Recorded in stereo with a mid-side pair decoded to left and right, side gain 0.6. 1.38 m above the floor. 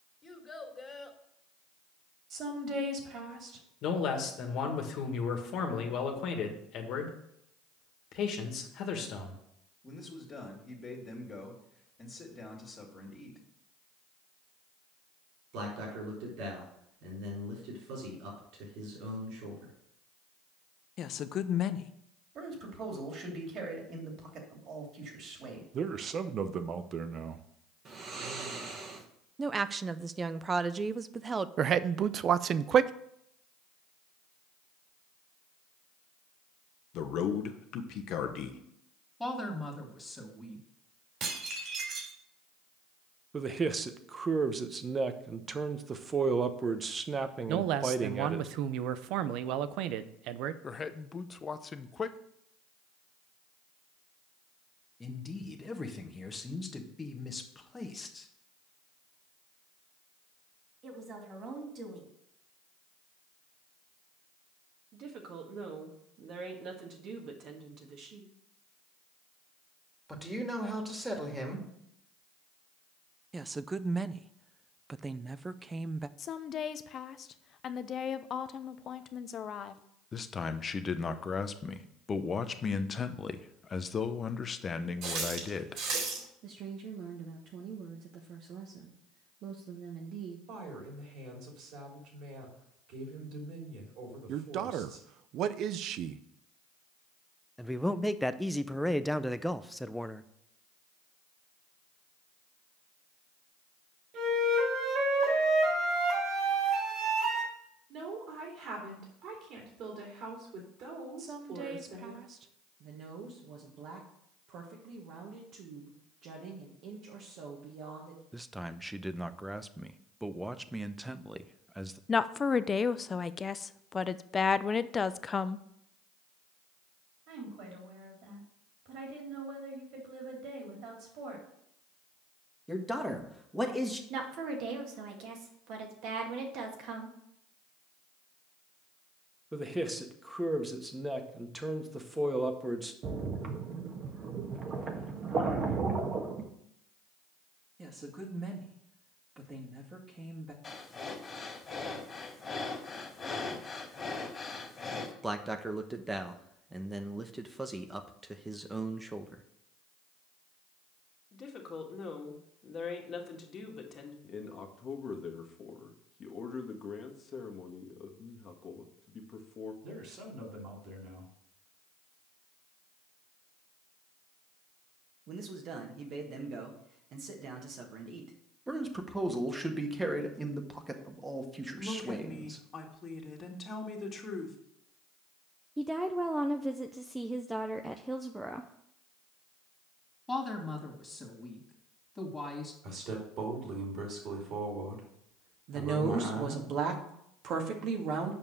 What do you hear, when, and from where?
0.2 s a child speaking: 25° left, 2.5 m
2.3 s a woman speaking: 50° right, 3 m
3.8 s a man speaking: 60° left, 1.9 m
9.8 s a man speaking: 30° left, 2.5 m
15.5 s a man speaking: 70° right, 4 m
21.0 s a woman speaking: 55° left, 0.7 m
22.4 s a man speaking: 50° right, 3 m
25.7 s a man speaking: 45° right, 0.9 m
27.9 s snoring: 45° right, 1.9 m
29.4 s a woman speaking: 25° right, 0.5 m
31.6 s a man speaking: 45° right, 0.5 m
36.9 s a man speaking: 65° left, 1.2 m
39.2 s a woman speaking: 10° left, 2.5 m
41.2 s dishes clattering: 55° right, 3 m
43.3 s a man speaking: 30° right, 1.0 m
47.5 s a man speaking: 70° right, 0.6 m
50.6 s a man speaking: 30° left, 0.8 m
55.0 s a man speaking: 20° left, 1.6 m
60.8 s a woman speaking: 45° right, 2.5 m
64.9 s a woman speaking: 55° right, 1.7 m
70.1 s a man speaking: 10° right, 2 m
73.3 s a woman speaking: 20° right, 0.5 m
76.2 s a woman speaking: 45° left, 0.8 m
80.1 s a man speaking: 30° left, 0.9 m
85.0 s a running tap: 65° right, 2.5 m
86.4 s a woman speaking: 60° right, 1.2 m
90.5 s a woman speaking: 65° right, 3.5 m
94.3 s a man speaking: 60° right, 0.6 m
97.6 s a man speaking: straight ahead, 0.6 m
104.1 s a flute: 50° right, 3 m
107.9 s a woman speaking: 55° right, 3 m
111.2 s a woman speaking: 45° right, 1.3 m
112.8 s a woman speaking: 65° right, 1.7 m
118.3 s a man speaking: 5° right, 0.7 m
122.1 s a woman speaking: 25° left, 0.5 m
127.3 s a woman speaking: 65° right, 3.5 m
132.7 s a man speaking: 5° right, 1.7 m
134.1 s a woman speaking: 65° right, 2 m
139.5 s a man speaking: 10° right, 1.5 m
143.0 s a splash: 40° right, 1.5 m
147.8 s a woman speaking: 30° right, 1.9 m
150.6 s breathing: 30° left, 2.5 m
155.2 s a man speaking: 15° right, 0.9 m
161.3 s a woman speaking: 40° left, 2 m
164.2 s a man speaking: 40° left, 1.7 m
169.8 s a man speaking: 55° right, 3 m
175.3 s a man speaking: 55° right, 1.8 m
178.7 s a man speaking: 15° right, 1.6 m
181.8 s a woman speaking: 30° left, 2.5 m
185.8 s a woman speaking: 10° right, 0.6 m
190.3 s a woman speaking: 10° left, 2.5 m
192.8 s a man speaking: 55° right, 2.5 m
195.7 s a woman speaking: 60° right, 1.8 m